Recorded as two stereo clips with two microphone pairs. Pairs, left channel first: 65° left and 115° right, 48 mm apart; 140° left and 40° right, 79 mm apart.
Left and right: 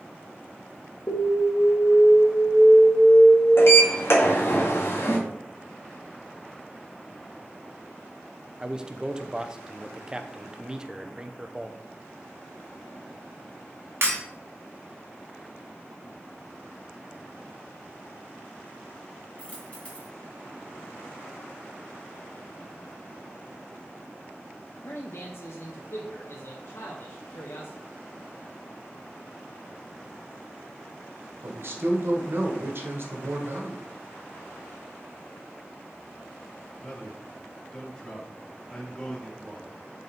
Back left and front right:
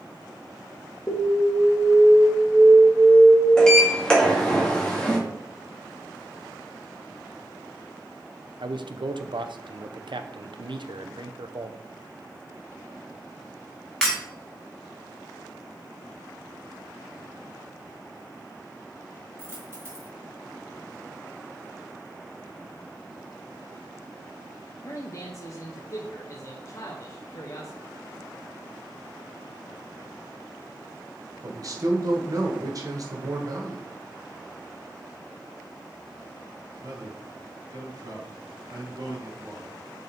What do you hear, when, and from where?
1.1 s an alarm: 70° left, 1.6 m
3.6 s a sliding door: 60° left, 1.5 m
8.6 s a man speaking: 40° right, 0.6 m
14.0 s breaking glass: 140° right, 3 m
19.4 s a dropped coin: 10° left, 2.5 m
24.8 s a man speaking: 90° left, 0.9 m
31.4 s a man speaking: 85° right, 1.4 m
36.8 s a man speaking: 5° right, 3 m